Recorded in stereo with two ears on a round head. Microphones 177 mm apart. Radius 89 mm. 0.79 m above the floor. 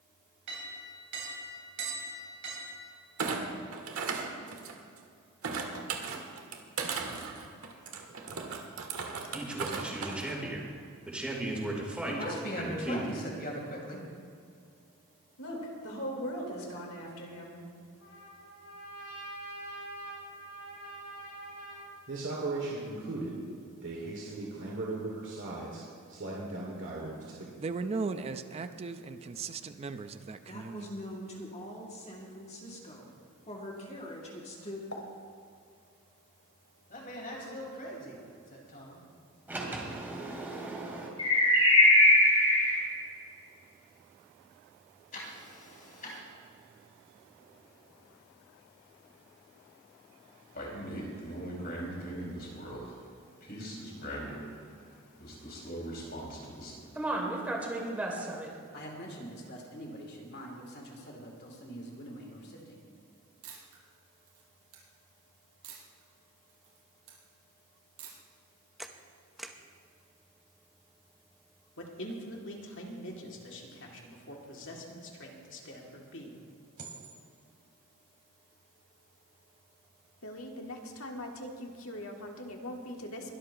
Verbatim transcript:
Each was to choose a champion. The champions were to fight and king. Said the other quickly. Look, the whole world has gone after him. This operation concluded, they hastily clambered over her sides, sliding down the guy ropes to the... They were known as active and consistent members of that community. That was known to all San Francisco, for her carriage had stood... That man acts a little crazy, said Tom. I can hate the only grand thing in this world. Peace is grander. Is the slow response to this. Come on, we've got to make the best of it. I have mentioned this lest anybody should mind what Sancho said about Dulcinea's winnowing or sifting. What infinitely tiny midges does she capture before possessing the strength to stand her being? Billy, the next time I take you curio hunting, it won't be to this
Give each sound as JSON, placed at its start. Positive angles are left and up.
{"t": 0.5, "sound": "a clink", "side_deg": -60, "distance_m": 3.5}
{"t": 3.2, "sound": "a clunk", "side_deg": -70, "distance_m": 1.7}
{"t": 9.3, "sound": "a man speaking", "side_deg": -5, "distance_m": 3.0}
{"t": 12.1, "sound": "a woman speaking", "side_deg": 50, "distance_m": 3.5}
{"t": 15.4, "sound": "a woman speaking", "side_deg": 75, "distance_m": 3.5}
{"t": 18.0, "sound": "a trumpet", "side_deg": 75, "distance_m": 6.0}
{"t": 22.1, "sound": "a man speaking", "side_deg": -60, "distance_m": 2.0}
{"t": 27.6, "sound": "a man speaking", "side_deg": -30, "distance_m": 0.6}
{"t": 30.4, "sound": "a woman speaking", "side_deg": 35, "distance_m": 2.0}
{"t": 34.9, "sound": "a pop", "side_deg": 85, "distance_m": 2.0}
{"t": 36.9, "sound": "a man speaking", "side_deg": 45, "distance_m": 4.5}
{"t": 39.5, "sound": "a sliding door", "side_deg": -10, "distance_m": 2.5}
{"t": 41.2, "sound": "a bird", "side_deg": 30, "distance_m": 3.5}
{"t": 45.1, "sound": "ticking", "side_deg": 40, "distance_m": 3.5}
{"t": 50.5, "sound": "a man speaking", "side_deg": 50, "distance_m": 5.0}
{"t": 57.0, "sound": "a woman speaking", "side_deg": -5, "distance_m": 2.5}
{"t": 58.7, "sound": "a man speaking", "side_deg": 50, "distance_m": 2.5}
{"t": 63.4, "sound": "a camera shutter", "side_deg": -75, "distance_m": 4.5}
{"t": 68.8, "sound": "a camera shutter", "side_deg": 0, "distance_m": 0.8}
{"t": 71.8, "sound": "a man speaking", "side_deg": 65, "distance_m": 2.5}
{"t": 76.8, "sound": "a dropped coin", "side_deg": -45, "distance_m": 1.8}
{"t": 80.2, "sound": "a woman speaking", "side_deg": 75, "distance_m": 1.6}